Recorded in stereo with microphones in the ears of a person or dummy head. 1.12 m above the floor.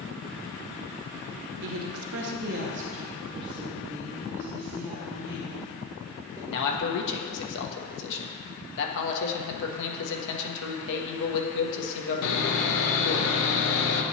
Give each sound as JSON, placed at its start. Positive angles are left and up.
{"t": 1.6, "sound": "a woman speaking", "side_deg": -55, "distance_m": 0.6}
{"t": 6.5, "sound": "a man speaking", "side_deg": 65, "distance_m": 0.9}
{"t": 12.2, "sound": "sawing", "side_deg": 70, "distance_m": 0.9}